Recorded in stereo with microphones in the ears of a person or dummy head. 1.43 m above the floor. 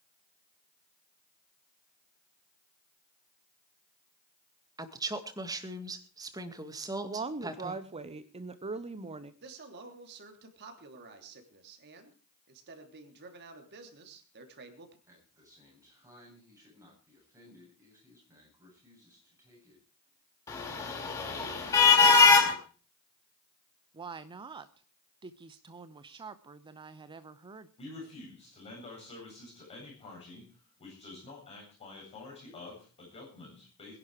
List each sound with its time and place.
4.8 s a woman speaking: 20° right (ahead or behind), 2.0 m
7.0 s a woman speaking: 30° right (ahead or behind), 0.9 m
9.4 s a man speaking: 55° right (ahead or behind), 3 m
15.1 s a man speaking: 15° right (ahead or behind), 8.5 m
20.5 s a car horn: 20° left (ahead or behind), 4.5 m
23.9 s a woman speaking: 20° right (ahead or behind), 0.6 m
27.8 s a man speaking: 30° left (ahead or behind), 8 m